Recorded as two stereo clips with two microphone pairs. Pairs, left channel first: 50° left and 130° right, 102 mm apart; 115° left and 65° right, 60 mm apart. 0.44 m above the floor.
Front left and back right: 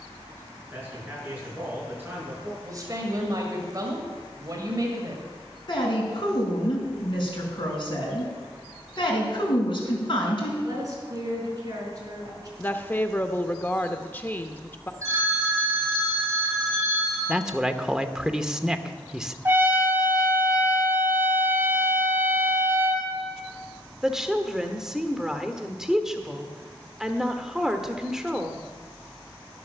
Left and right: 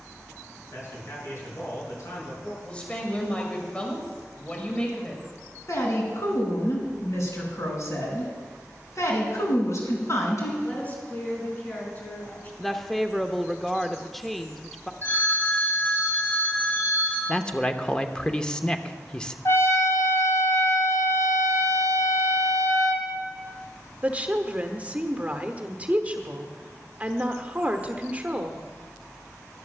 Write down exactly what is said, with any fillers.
Best and happiest of all, the time before... Spangler, my good fellow, what do you make of it? Fatty Coon, Mister Crow said. Fatty Coon was confined to... Let us clear the character of... that favorable regard of the chains which... That's what I call a pretty snick, he said. The children seem bright and teachable, and not hard to control.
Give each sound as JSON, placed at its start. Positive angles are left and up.
{"t": 0.7, "sound": "a man speaking", "azimuth_deg": 155, "distance_m": 6.0}
{"t": 2.6, "sound": "a woman speaking", "azimuth_deg": -175, "distance_m": 2.0}
{"t": 5.7, "sound": "a woman speaking", "azimuth_deg": 85, "distance_m": 5.0}
{"t": 10.6, "sound": "a woman speaking", "azimuth_deg": 175, "distance_m": 5.0}
{"t": 12.6, "sound": "a woman speaking", "azimuth_deg": 40, "distance_m": 0.7}
{"t": 15.0, "sound": "a phone ringing", "azimuth_deg": 170, "distance_m": 4.0}
{"t": 17.3, "sound": "a man speaking", "azimuth_deg": 160, "distance_m": 0.8}
{"t": 19.4, "sound": "a trumpet", "azimuth_deg": 160, "distance_m": 1.6}
{"t": 24.0, "sound": "a woman speaking", "azimuth_deg": -55, "distance_m": 1.1}